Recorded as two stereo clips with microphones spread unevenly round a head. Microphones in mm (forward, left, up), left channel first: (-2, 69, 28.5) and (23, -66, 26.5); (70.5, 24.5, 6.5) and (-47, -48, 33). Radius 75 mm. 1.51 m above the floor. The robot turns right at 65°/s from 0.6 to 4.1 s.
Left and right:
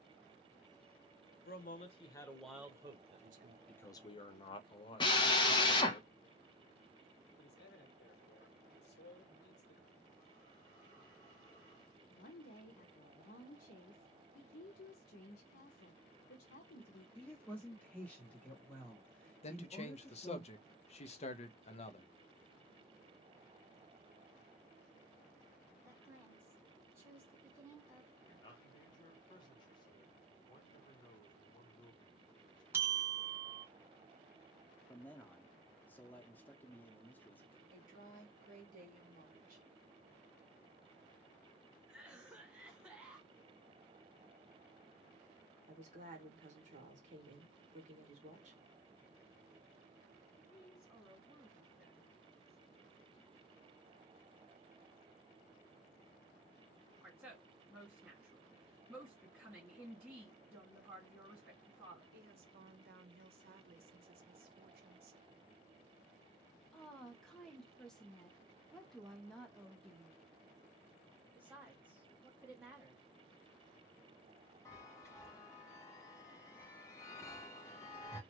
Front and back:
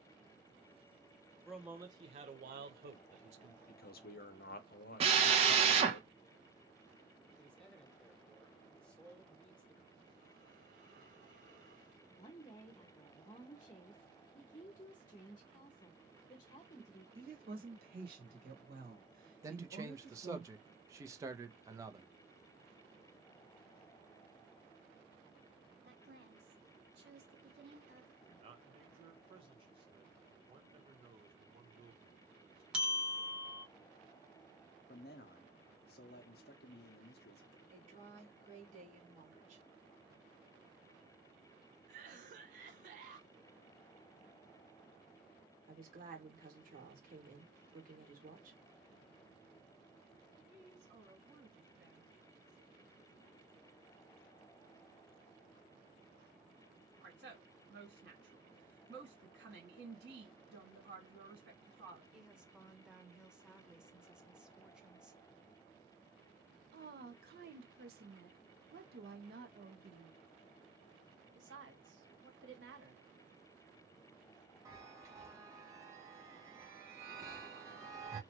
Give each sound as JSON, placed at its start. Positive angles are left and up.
{"t": 1.4, "sound": "a man speaking", "azimuth_deg": 125, "distance_m": 0.7}
{"t": 3.7, "sound": "a man speaking", "azimuth_deg": 20, "distance_m": 0.7}
{"t": 5.0, "sound": "a drill", "azimuth_deg": 160, "distance_m": 0.8}
{"t": 7.4, "sound": "a man speaking", "azimuth_deg": 115, "distance_m": 1.1}
{"t": 9.9, "sound": "breathing", "azimuth_deg": -145, "distance_m": 1.9}
{"t": 12.1, "sound": "a woman speaking", "azimuth_deg": 90, "distance_m": 0.7}
{"t": 17.1, "sound": "a woman speaking", "azimuth_deg": 180, "distance_m": 1.3}
{"t": 19.4, "sound": "a man speaking", "azimuth_deg": 135, "distance_m": 0.6}
{"t": 25.8, "sound": "a woman speaking", "azimuth_deg": -155, "distance_m": 1.6}
{"t": 28.2, "sound": "a man speaking", "azimuth_deg": 160, "distance_m": 0.9}
{"t": 32.7, "sound": "a bell", "azimuth_deg": -125, "distance_m": 0.5}
{"t": 34.9, "sound": "a man speaking", "azimuth_deg": 25, "distance_m": 0.6}
{"t": 37.7, "sound": "a woman speaking", "azimuth_deg": -115, "distance_m": 1.3}
{"t": 41.9, "sound": "a cough", "azimuth_deg": -160, "distance_m": 0.5}
{"t": 45.7, "sound": "a woman speaking", "azimuth_deg": -120, "distance_m": 1.5}
{"t": 50.4, "sound": "a woman speaking", "azimuth_deg": -165, "distance_m": 1.9}
{"t": 57.0, "sound": "a woman speaking", "azimuth_deg": -165, "distance_m": 1.9}
{"t": 62.1, "sound": "a woman speaking", "azimuth_deg": -70, "distance_m": 0.7}
{"t": 66.7, "sound": "a woman speaking", "azimuth_deg": -175, "distance_m": 0.7}
{"t": 71.3, "sound": "a woman speaking", "azimuth_deg": -160, "distance_m": 1.1}
{"t": 74.7, "sound": "a chime", "azimuth_deg": 165, "distance_m": 0.7}